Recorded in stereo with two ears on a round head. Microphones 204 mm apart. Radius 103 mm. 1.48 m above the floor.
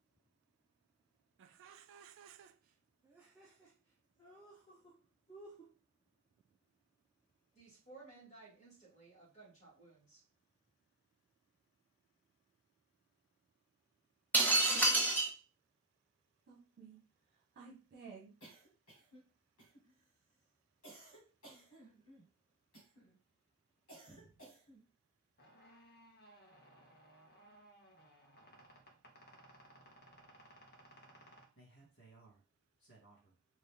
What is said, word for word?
These four men died instantly of gunshot wounds. Help me, I beg. Mayhap they are, said Otter.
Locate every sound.
1.4 s laughter: 55° right (ahead or behind), 0.9 m; by 5.8 s 25° left (ahead or behind), 2 m
7.5 s a woman speaking: 30° left (ahead or behind), 2.5 m
14.3 s breaking glass: 10° left (ahead or behind), 0.9 m
16.5 s a woman speaking: 40° right (ahead or behind), 1.2 m
18.4 s a cough: 65° left (ahead or behind), 1.7 m
25.4 s a squeak: 45° left (ahead or behind), 0.8 m
31.6 s a man speaking: 50° left (ahead or behind), 2 m